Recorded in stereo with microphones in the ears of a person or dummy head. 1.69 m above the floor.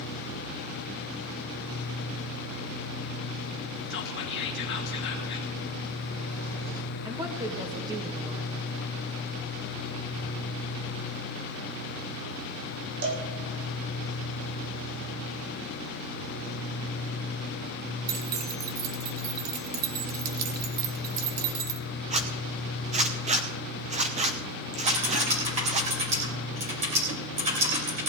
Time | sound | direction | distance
3.9 | whispering | 65° left (ahead or behind) | 1.8 m
7.0 | a woman speaking | 20° right (ahead or behind) | 1.7 m
13.0 | a cowbell | 60° right (ahead or behind) | 1.7 m
18.1 | keys jangling | 50° right (ahead or behind) | 1.0 m
22.1 | a zipper | 30° right (ahead or behind) | 0.9 m
24.8 | typing on a keyboard | 30° right (ahead or behind) | 3 m